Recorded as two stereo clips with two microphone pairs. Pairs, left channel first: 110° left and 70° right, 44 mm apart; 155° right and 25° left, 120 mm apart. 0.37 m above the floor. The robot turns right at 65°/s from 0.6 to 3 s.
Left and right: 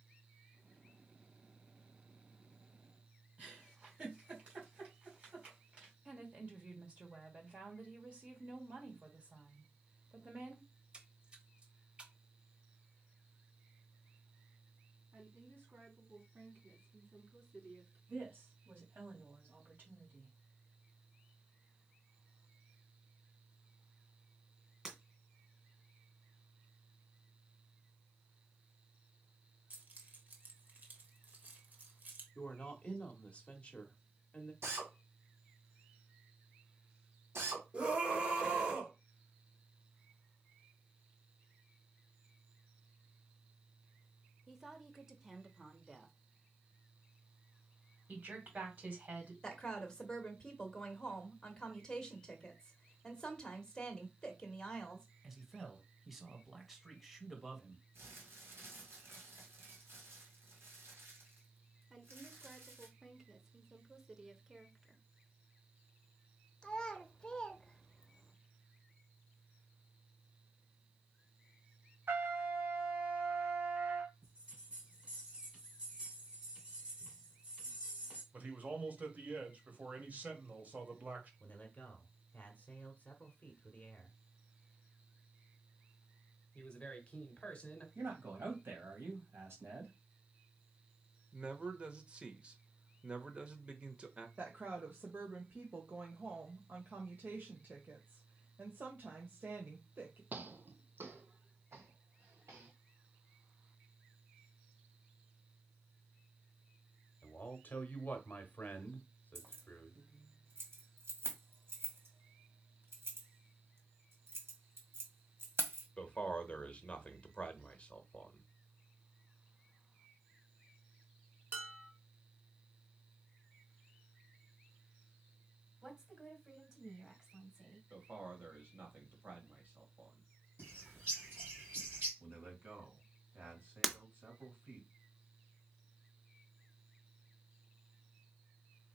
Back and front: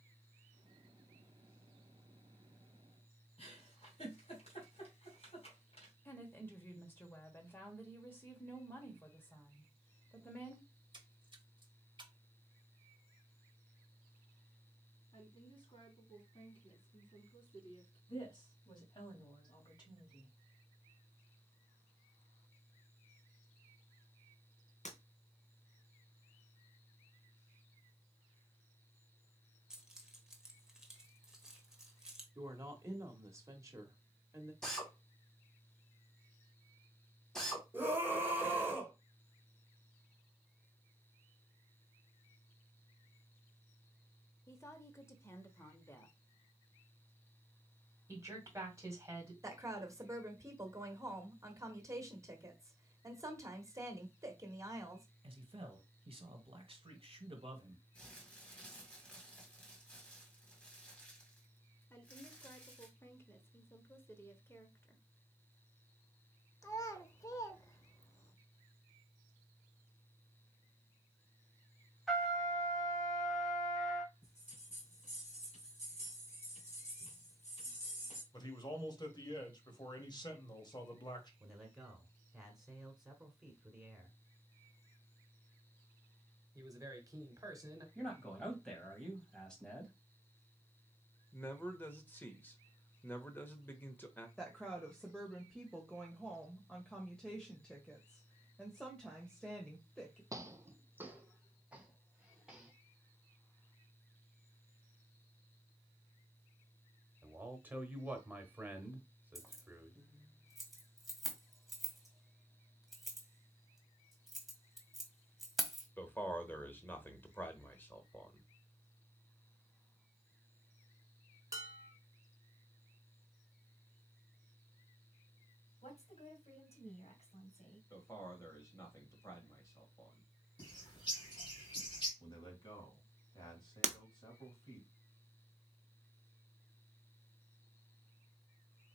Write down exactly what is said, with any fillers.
Kenneth interviewed Mister Webb and found that he received no money for the sign, but the man... An indescribable frankness and simplicity of... This was Eleanor's opportunity. You are not in on this venture, and the... He thought he could depend upon Beth. He jerked back his head. That crowd of suburban people going home on commutation tickets, and sometimes standing thick in the aisles. As he fell, he saw a black streak shoot above him. An indescribable frankness and simplicity of character. Oh, pig. But he was almost at the edge before any sentinel saw the black... When they let go, Tad sailed several feet through the air. He was a very keen person. You're not going out there, are you? Asked Ned. Never does it cease. Never does it begin to act. That crowd of suburban people going home on commutation tickets, and sometimes standing thick. Well, I'll tell you what, my friend, said Scrooge. So far, there is nothing to pride myself on. What's the good of freedom to me, Your Excellency? So far, there is nothing to pride myself on. When they let go, Tad sailed several feet.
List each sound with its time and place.
3.4 s a giggle: 130° right, 2.5 m
6.0 s a woman speaking: 100° right, 1.5 m
10.7 s a splash: 10° right, 0.8 m
15.1 s a woman speaking: 110° right, 2.5 m
18.1 s a woman speaking: 105° right, 2.5 m
24.9 s breaking glass: 150° right, 2 m
29.7 s keys jangling: 55° right, 1.1 m
32.4 s a woman speaking: 70° left, 0.9 m
34.6 s a drill: 70° right, 1.7 m
37.7 s a scream: 30° right, 1.5 m
44.5 s a woman speaking: 140° right, 0.9 m
48.1 s a woman speaking: 35° right, 1.9 m
49.4 s a woman speaking: 55° left, 1.3 m
55.2 s a man speaking: 15° left, 1.3 m
57.9 s crumpling: 75° right, 1.9 m
61.9 s a woman speaking: 140° right, 0.9 m
66.6 s a child speaking: 165° left, 0.9 m
72.1 s a trumpet: 65° right, 1.3 m
74.2 s a bell: 140° right, 1.8 m
78.3 s a man speaking: 115° right, 1.3 m
81.4 s a man speaking: 105° left, 1.5 m
86.5 s a man speaking: 65° left, 1.4 m
88.0 s a man speaking: 70° right, 2 m
91.3 s a man speaking: 100° right, 0.8 m
94.4 s a woman speaking: 70° right, 1.1 m
100.3 s footsteps: 30° right, 0.6 m; by 102.7 s 60° right, 1.7 m
107.2 s a man speaking: 95° left, 1.1 m
109.3 s keys jangling: 65° right, 1.6 m
116.0 s a man speaking: 145° left, 0.9 m
121.5 s dishes clattering: 35° right, 1.7 m
125.8 s a woman speaking: 145° right, 2 m
127.9 s a man speaking: 95° right, 1.9 m
130.6 s a bird: 105° right, 3 m
132.2 s a man speaking: 110° right, 2.5 m
133.8 s breaking glass: 20° left, 0.6 m